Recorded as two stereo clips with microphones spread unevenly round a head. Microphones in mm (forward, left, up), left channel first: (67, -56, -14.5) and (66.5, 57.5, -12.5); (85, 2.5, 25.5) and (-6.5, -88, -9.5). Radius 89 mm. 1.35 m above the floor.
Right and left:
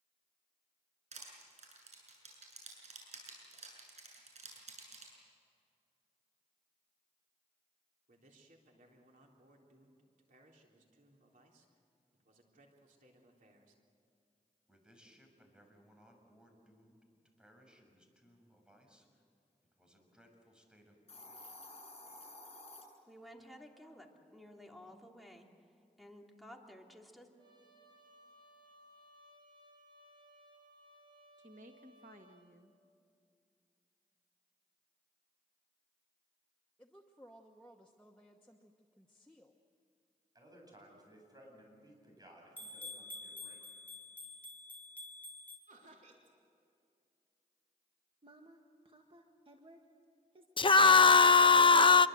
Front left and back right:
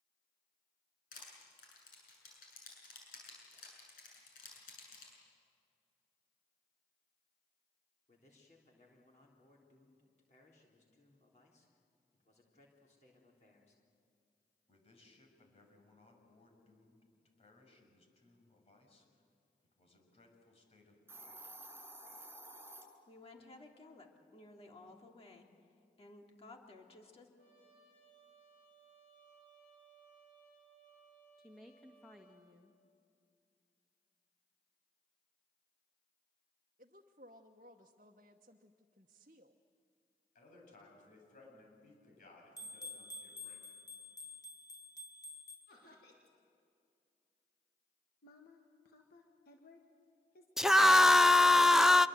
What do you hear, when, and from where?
1.1 s crushing: 70° left, 7.5 m
8.1 s a man speaking: 100° left, 3.5 m
14.7 s a man speaking: 10° left, 6.5 m
21.1 s a hiss: 60° right, 9 m
23.1 s a woman speaking: straight ahead, 3.5 m
27.4 s a trumpet: 45° left, 6.5 m
31.4 s a woman speaking: 135° left, 1.6 m
36.8 s a woman speaking: 175° right, 1.0 m
40.4 s a man speaking: 35° left, 9 m
42.6 s a bell: 10° right, 5 m
45.7 s laughter: 85° left, 3.5 m
48.2 s a woman speaking: 50° left, 1.9 m
50.6 s a scream: 45° right, 0.8 m